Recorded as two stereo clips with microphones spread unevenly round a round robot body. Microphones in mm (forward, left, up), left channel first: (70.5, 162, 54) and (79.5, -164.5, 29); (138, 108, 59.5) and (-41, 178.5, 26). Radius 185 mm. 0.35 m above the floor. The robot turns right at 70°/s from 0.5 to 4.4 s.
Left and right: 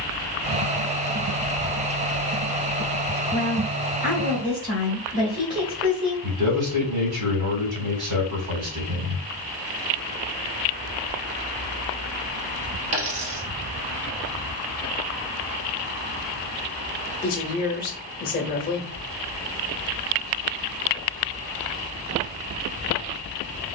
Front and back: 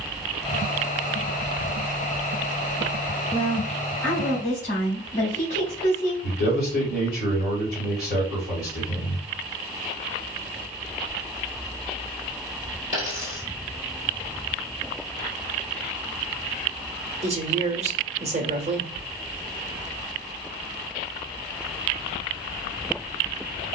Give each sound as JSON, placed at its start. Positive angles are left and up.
{"t": 3.3, "sound": "a woman speaking", "azimuth_deg": -140, "distance_m": 2.0}
{"t": 6.2, "sound": "a man speaking", "azimuth_deg": -75, "distance_m": 2.5}
{"t": 12.9, "sound": "a dropped coin", "azimuth_deg": -75, "distance_m": 1.8}
{"t": 17.2, "sound": "a woman speaking", "azimuth_deg": 150, "distance_m": 1.1}